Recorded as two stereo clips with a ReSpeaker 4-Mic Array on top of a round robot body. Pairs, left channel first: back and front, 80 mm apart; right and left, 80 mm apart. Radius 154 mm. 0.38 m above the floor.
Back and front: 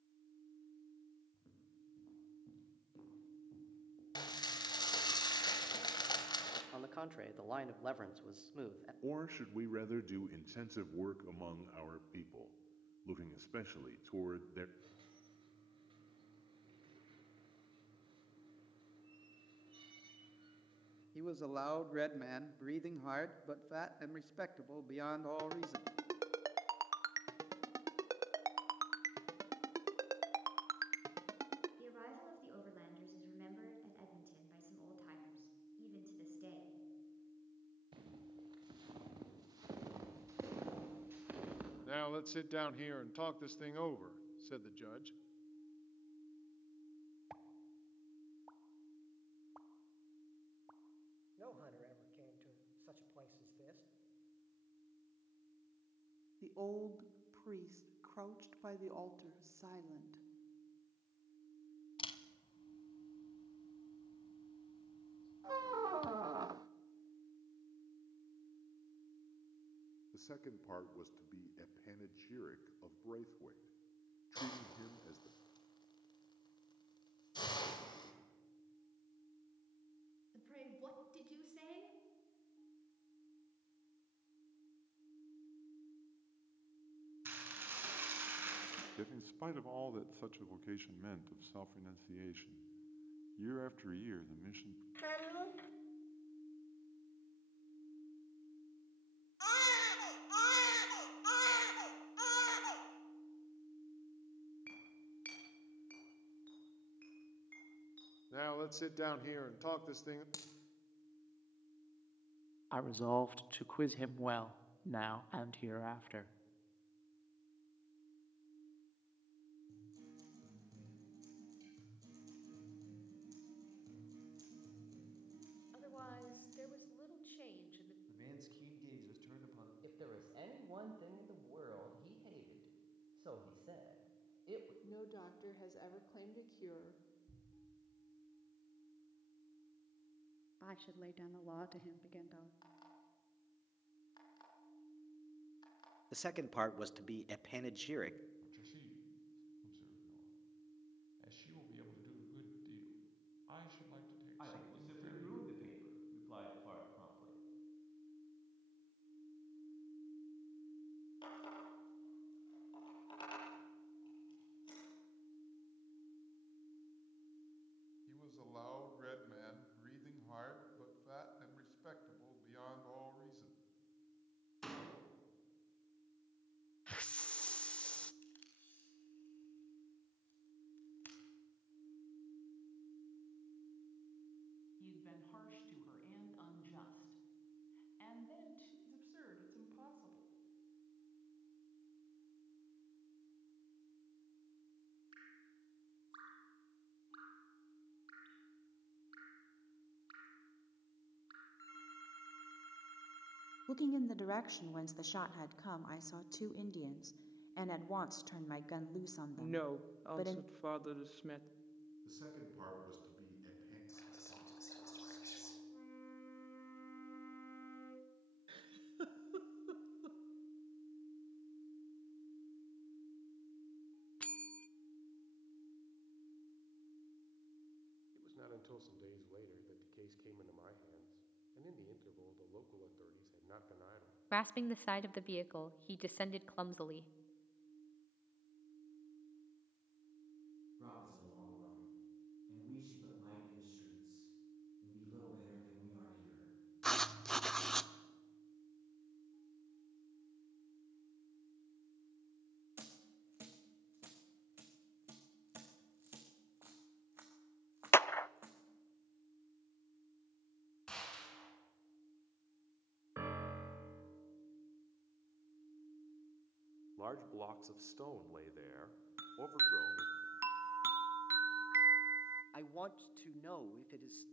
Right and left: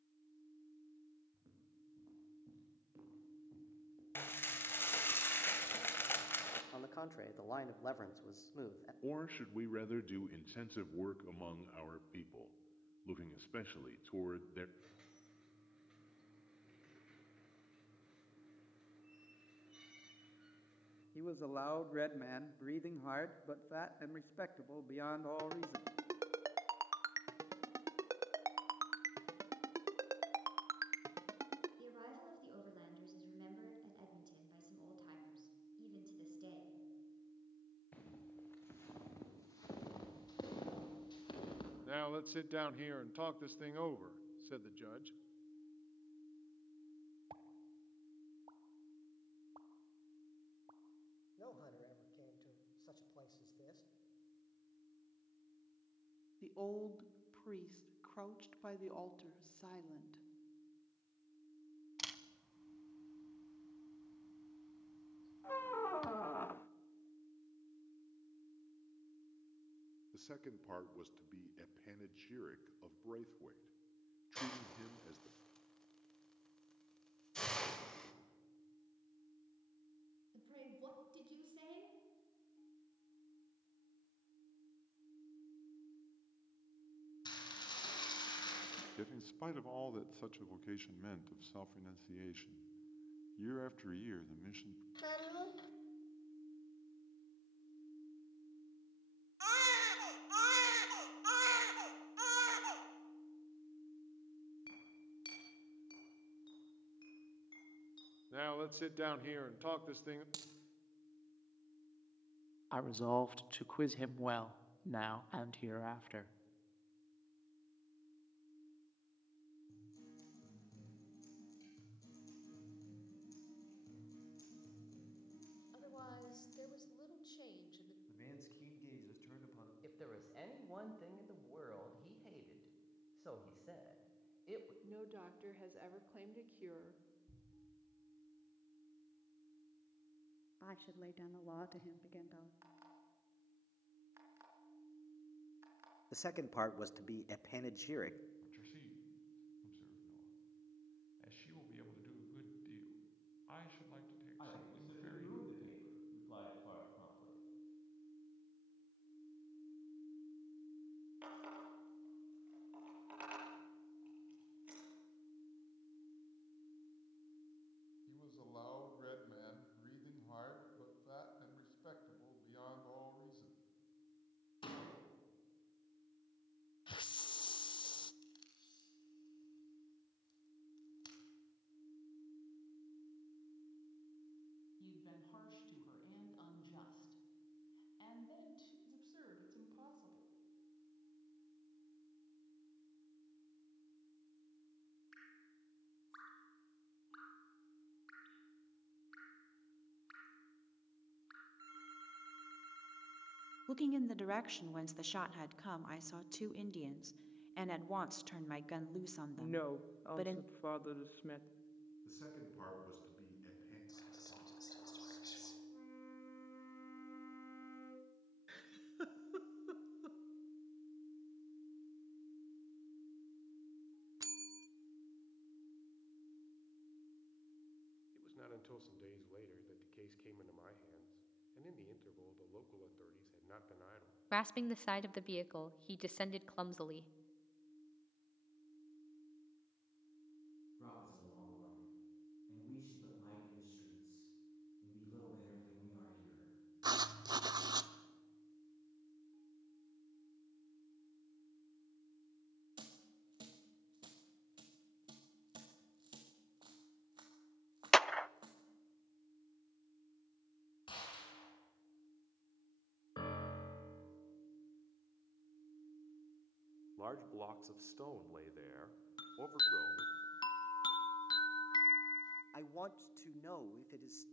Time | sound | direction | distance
1.3 | footsteps | 140° left | 9 m
4.2 | dishes clattering | 150° right | 2.5 m
6.7 | a man speaking | 70° right | 1.7 m
9.0 | a man speaking | 30° right | 0.9 m
14.8 | a squeak | 10° left | 3 m
21.1 | a man speaking | 80° right | 1.0 m
25.4 | a ringtone | 45° left | 0.8 m
31.8 | a woman speaking | 65° left | 6 m
37.9 | footsteps | 20° right | 5 m
41.9 | a man speaking | 125° left | 0.8 m
47.3 | a pop | 85° left | 1.0 m
51.4 | a man speaking | 65° right | 2.5 m
56.4 | a woman speaking | 20° right | 1.6 m
62.0 | a camera shutter | straight behind | 0.5 m
65.4 | a squeak | 30° right | 0.6 m
70.1 | a man speaking | 175° left | 1.0 m
74.3 | a hiss | 170° right | 3 m
80.3 | a woman speaking | 80° left | 6.5 m
87.2 | dishes clattering | 65° right | 4.5 m
89.0 | a man speaking | 30° right | 1.1 m
95.0 | a child speaking | 115° right | 1.8 m
99.4 | a baby crying | 140° left | 2.5 m
104.7 | a clink | 110° right | 6.5 m
108.3 | a man speaking | 150° left | 1.3 m
110.3 | a dropped coin | 130° left | 0.7 m
112.7 | a woman speaking | 140° right | 0.8 m
119.7 | a guitar | 45° right | 8 m
125.7 | a woman speaking | 115° right | 2.5 m
128.1 | a man speaking | 35° right | 3.5 m
129.8 | a woman speaking | straight ahead | 2.5 m
134.8 | a woman speaking | 155° left | 1.6 m
137.3 | a thud | 145° left | 7 m
140.6 | a woman speaking | 120° right | 1.4 m
142.6 | an alarm clock | 150° left | 4.5 m
146.1 | a man speaking | 90° right | 0.9 m
148.4 | a man speaking | 20° right | 3.5 m
154.4 | a man speaking | 85° right | 4 m
161.2 | a running tap | 160° left | 9 m
168.1 | a man speaking | 85° right | 4 m
174.6 | a door slam | 95° right | 5 m
176.9 | a hiss | 105° right | 0.6 m
178.2 | tape being pulled | 115° right | 4 m
184.8 | a woman speaking | 110° right | 5 m
188.8 | a woman speaking | 65° left | 4 m
195.1 | dripping | 5° right | 3 m
201.6 | a phone ringing | 135° left | 5.5 m
203.7 | a woman speaking | 175° right | 1.0 m
209.4 | a woman speaking | 85° right | 1.1 m
212.1 | a man speaking | 30° right | 7.5 m
213.9 | whispering | 125° right | 4.5 m
215.7 | a flute | 130° right | 1.9 m
218.5 | a giggle | 5° left | 1.2 m
224.2 | a bell | 110° left | 0.7 m
228.2 | a man speaking | 15° right | 2 m
234.3 | a woman speaking | 145° right | 0.8 m
240.8 | a man speaking | 40° right | 8 m
246.8 | writing | 95° left | 1.2 m
252.8 | a dropped coin | 65° left | 3 m
257.9 | a clap | 170° right | 0.6 m
260.9 | a gunshot | 100° right | 7.5 m
263.2 | a piano | 55° right | 3 m
267.0 | a man speaking | 45° left | 1.7 m
269.2 | a chime | 60° right | 1.4 m
272.5 | a man speaking | 120° right | 0.9 m